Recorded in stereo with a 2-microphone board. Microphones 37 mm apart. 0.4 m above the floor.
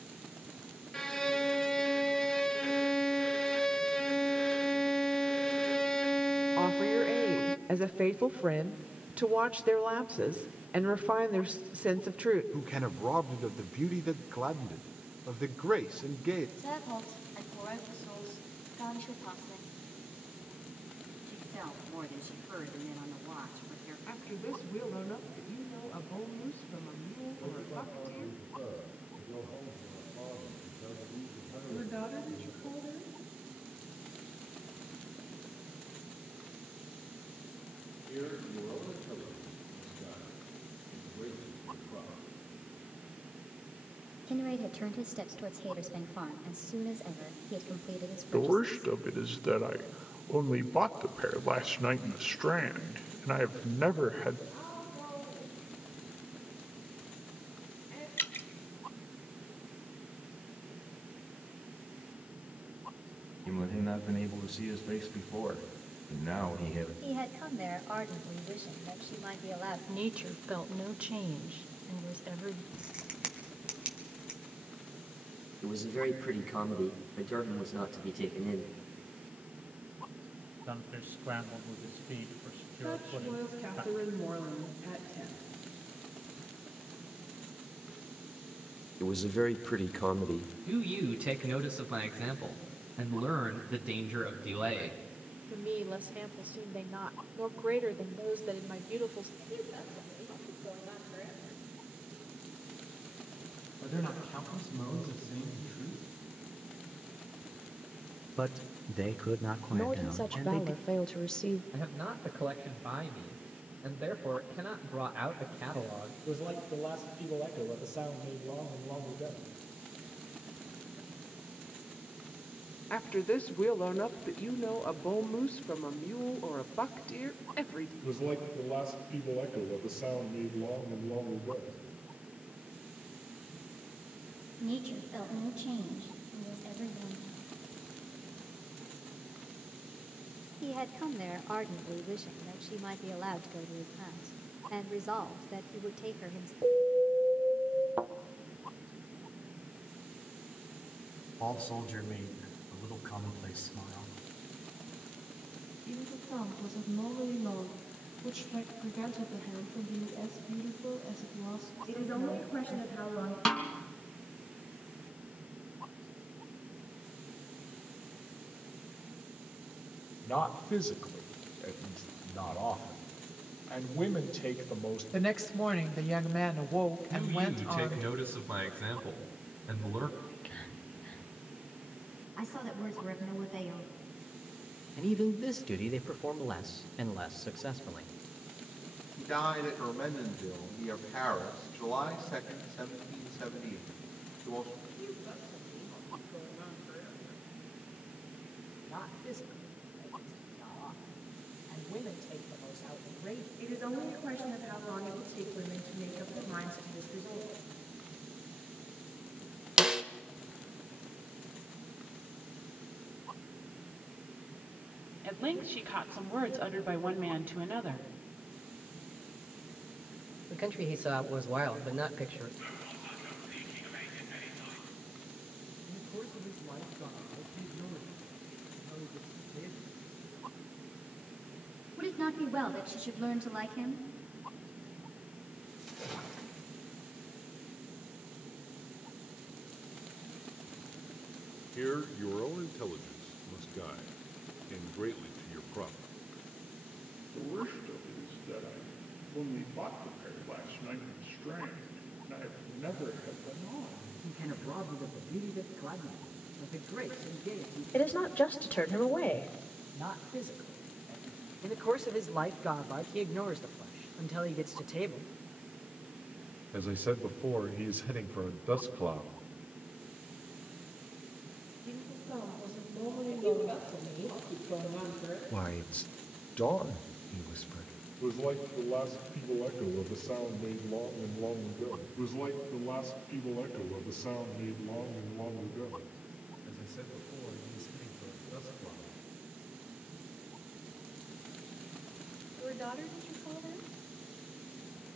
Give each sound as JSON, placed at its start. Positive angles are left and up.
{"t": 0.9, "sound": "a violin", "side_deg": 15, "distance_m": 0.7}
{"t": 6.6, "sound": "a woman speaking", "side_deg": -35, "distance_m": 1.0}
{"t": 12.5, "sound": "a man speaking", "side_deg": -25, "distance_m": 0.8}
{"t": 16.6, "sound": "a woman speaking", "side_deg": 35, "distance_m": 2.5}
{"t": 21.3, "sound": "a woman speaking", "side_deg": -65, "distance_m": 3.5}
{"t": 24.1, "sound": "a woman speaking", "side_deg": 55, "distance_m": 2.5}
{"t": 27.4, "sound": "a man speaking", "side_deg": 45, "distance_m": 7.0}
{"t": 31.7, "sound": "a woman speaking", "side_deg": 20, "distance_m": 3.0}
{"t": 38.1, "sound": "a man speaking", "side_deg": 0, "distance_m": 9.5}
{"t": 44.3, "sound": "a woman speaking", "side_deg": -30, "distance_m": 1.6}
{"t": 48.3, "sound": "a man speaking", "side_deg": -15, "distance_m": 1.1}
{"t": 54.5, "sound": "a woman speaking", "side_deg": 20, "distance_m": 7.5}
{"t": 58.2, "sound": "dripping", "side_deg": 80, "distance_m": 1.0}
{"t": 63.5, "sound": "a man speaking", "side_deg": 10, "distance_m": 2.5}
{"t": 67.0, "sound": "a woman speaking", "side_deg": -40, "distance_m": 1.8}
{"t": 69.9, "sound": "a woman speaking", "side_deg": -35, "distance_m": 1.1}
{"t": 72.7, "sound": "a crack", "side_deg": -25, "distance_m": 2.5}
{"t": 75.6, "sound": "a man speaking", "side_deg": 0, "distance_m": 3.5}
{"t": 80.7, "sound": "a man speaking", "side_deg": -60, "distance_m": 1.7}
{"t": 82.8, "sound": "a woman speaking", "side_deg": -45, "distance_m": 6.0}
{"t": 89.0, "sound": "a man speaking", "side_deg": 5, "distance_m": 1.0}
{"t": 90.7, "sound": "a man speaking", "side_deg": -30, "distance_m": 3.0}
{"t": 95.5, "sound": "a woman speaking", "side_deg": -45, "distance_m": 1.0}
{"t": 99.4, "sound": "a woman speaking", "side_deg": -50, "distance_m": 9.0}
{"t": 103.8, "sound": "a man speaking", "side_deg": 35, "distance_m": 9.0}
{"t": 108.4, "sound": "a man speaking", "side_deg": -20, "distance_m": 0.8}
{"t": 109.7, "sound": "a woman speaking", "side_deg": 20, "distance_m": 0.9}
{"t": 111.7, "sound": "a man speaking", "side_deg": -50, "distance_m": 1.5}
{"t": 116.2, "sound": "a man speaking", "side_deg": -20, "distance_m": 8.0}
{"t": 122.9, "sound": "a woman speaking", "side_deg": 40, "distance_m": 1.0}
{"t": 128.0, "sound": "a man speaking", "side_deg": -10, "distance_m": 6.5}
{"t": 134.6, "sound": "a woman speaking", "side_deg": -20, "distance_m": 8.5}
{"t": 140.6, "sound": "a woman speaking", "side_deg": -20, "distance_m": 0.8}
{"t": 146.6, "sound": "an alarm", "side_deg": -15, "distance_m": 2.5}
{"t": 148.0, "sound": "a thud", "side_deg": -45, "distance_m": 0.6}
{"t": 151.4, "sound": "a man speaking", "side_deg": 35, "distance_m": 3.0}
{"t": 155.9, "sound": "a woman speaking", "side_deg": -5, "distance_m": 4.5}
{"t": 161.9, "sound": "a woman speaking", "side_deg": 45, "distance_m": 4.5}
{"t": 163.4, "sound": "a snare drum", "side_deg": 10, "distance_m": 2.5}
{"t": 170.2, "sound": "a man speaking", "side_deg": 20, "distance_m": 2.0}
{"t": 175.1, "sound": "a woman speaking", "side_deg": 5, "distance_m": 1.6}
{"t": 177.1, "sound": "a man speaking", "side_deg": -70, "distance_m": 3.0}
{"t": 180.2, "sound": "whispering", "side_deg": 30, "distance_m": 2.5}
{"t": 182.4, "sound": "a woman speaking", "side_deg": 5, "distance_m": 4.0}
{"t": 185.0, "sound": "a man speaking", "side_deg": 10, "distance_m": 1.0}
{"t": 189.2, "sound": "a man speaking", "side_deg": 10, "distance_m": 3.5}
{"t": 194.9, "sound": "a woman speaking", "side_deg": -5, "distance_m": 6.0}
{"t": 198.8, "sound": "a man speaking", "side_deg": 10, "distance_m": 3.5}
{"t": 203.6, "sound": "a woman speaking", "side_deg": -65, "distance_m": 7.0}
{"t": 209.8, "sound": "a snare drum", "side_deg": -15, "distance_m": 0.9}
{"t": 215.2, "sound": "a woman speaking", "side_deg": -65, "distance_m": 2.0}
{"t": 220.5, "sound": "a man speaking", "side_deg": -35, "distance_m": 1.6}
{"t": 222.6, "sound": "whispering", "side_deg": -15, "distance_m": 9.0}
{"t": 225.9, "sound": "a man speaking", "side_deg": -35, "distance_m": 7.0}
{"t": 232.0, "sound": "a woman speaking", "side_deg": -30, "distance_m": 3.5}
{"t": 235.8, "sound": "a splash", "side_deg": -5, "distance_m": 2.5}
{"t": 241.8, "sound": "a man speaking", "side_deg": 20, "distance_m": 0.7}
{"t": 247.3, "sound": "a man speaking", "side_deg": -45, "distance_m": 7.0}
{"t": 254.2, "sound": "a man speaking", "side_deg": -50, "distance_m": 4.0}
{"t": 257.9, "sound": "a woman speaking", "side_deg": 45, "distance_m": 1.4}
{"t": 259.9, "sound": "a man speaking", "side_deg": -45, "distance_m": 2.5}
{"t": 261.6, "sound": "a man speaking", "side_deg": -15, "distance_m": 1.1}
{"t": 266.7, "sound": "a man speaking", "side_deg": -50, "distance_m": 1.5}
{"t": 271.9, "sound": "a woman speaking", "side_deg": -20, "distance_m": 8.0}
{"t": 273.3, "sound": "a woman speaking", "side_deg": 40, "distance_m": 8.0}
{"t": 275.5, "sound": "a man speaking", "side_deg": 40, "distance_m": 1.0}
{"t": 278.2, "sound": "a man speaking", "side_deg": 10, "distance_m": 1.9}
{"t": 282.2, "sound": "a man speaking", "side_deg": 25, "distance_m": 3.0}
{"t": 286.6, "sound": "a man speaking", "side_deg": 10, "distance_m": 7.5}
{"t": 292.6, "sound": "a woman speaking", "side_deg": -10, "distance_m": 1.9}